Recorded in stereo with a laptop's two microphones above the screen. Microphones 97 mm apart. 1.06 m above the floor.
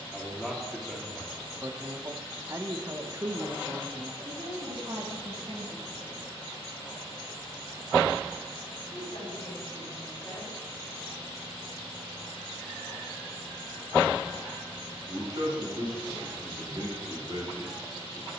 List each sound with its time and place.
0.1 s a man speaking: 5° right (ahead or behind), 2 m
1.6 s a man speaking: 30° right (ahead or behind), 0.7 m
4.2 s a woman speaking: 55° right (ahead or behind), 2.5 m
8.9 s a woman speaking: 45° left (ahead or behind), 3.5 m
15.1 s a man speaking: 55° right (ahead or behind), 4.5 m